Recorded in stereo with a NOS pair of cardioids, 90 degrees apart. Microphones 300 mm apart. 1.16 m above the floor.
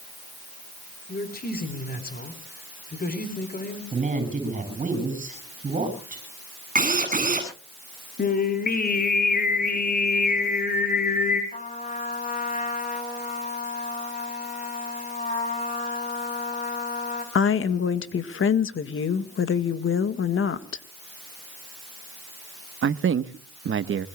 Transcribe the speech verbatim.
You were teasing me, that's all. Because you think I am... The man didn't have wings. He walked. I am going to be friends with you, whether you will or not. I think, my dear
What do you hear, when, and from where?
1.1 s a man speaking: 30° left, 5 m
3.9 s a woman speaking: 25° right, 9 m
6.8 s a drill: 25° right, 9.5 m
8.2 s singing: 30° left, 5.5 m
11.5 s a trumpet: 25° left, 5 m
17.4 s a woman speaking: 45° left, 1.8 m
22.8 s a man speaking: 45° right, 1.4 m